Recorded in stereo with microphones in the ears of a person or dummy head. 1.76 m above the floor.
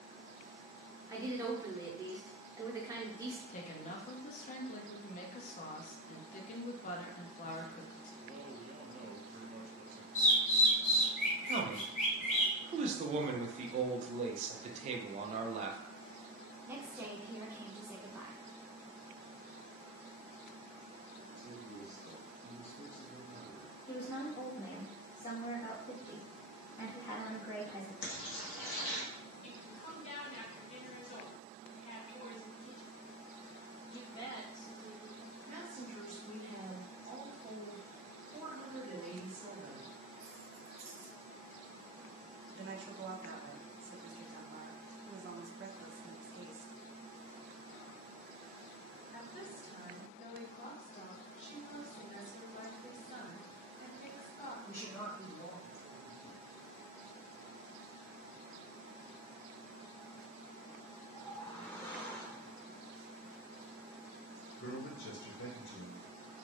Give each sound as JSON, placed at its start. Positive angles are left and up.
{"t": 1.1, "sound": "a woman speaking", "side_deg": -20, "distance_m": 0.7}
{"t": 3.5, "sound": "a woman speaking", "side_deg": 50, "distance_m": 0.6}
{"t": 8.2, "sound": "a man speaking", "side_deg": -45, "distance_m": 0.6}
{"t": 10.2, "sound": "a bird", "side_deg": 50, "distance_m": 1.2}
{"t": 11.5, "sound": "a man speaking", "side_deg": -40, "distance_m": 0.6}
{"t": 16.7, "sound": "a woman speaking", "side_deg": -10, "distance_m": 0.7}
{"t": 21.4, "sound": "a man speaking", "side_deg": 65, "distance_m": 1.6}
{"t": 23.9, "sound": "a woman speaking", "side_deg": 25, "distance_m": 1.3}
{"t": 28.0, "sound": "frying", "side_deg": 80, "distance_m": 1.0}
{"t": 29.4, "sound": "a woman speaking", "side_deg": 40, "distance_m": 0.8}
{"t": 33.9, "sound": "a woman speaking", "side_deg": 25, "distance_m": 0.9}
{"t": 35.2, "sound": "a woman speaking", "side_deg": -45, "distance_m": 0.8}
{"t": 40.2, "sound": "keys jangling", "side_deg": -50, "distance_m": 1.4}
{"t": 42.5, "sound": "a woman speaking", "side_deg": -60, "distance_m": 0.7}
{"t": 49.1, "sound": "a woman speaking", "side_deg": 45, "distance_m": 1.5}
{"t": 54.6, "sound": "a man speaking", "side_deg": 15, "distance_m": 0.9}
{"t": 61.1, "sound": "a whoosh", "side_deg": 10, "distance_m": 0.6}
{"t": 64.6, "sound": "a man speaking", "side_deg": 75, "distance_m": 0.7}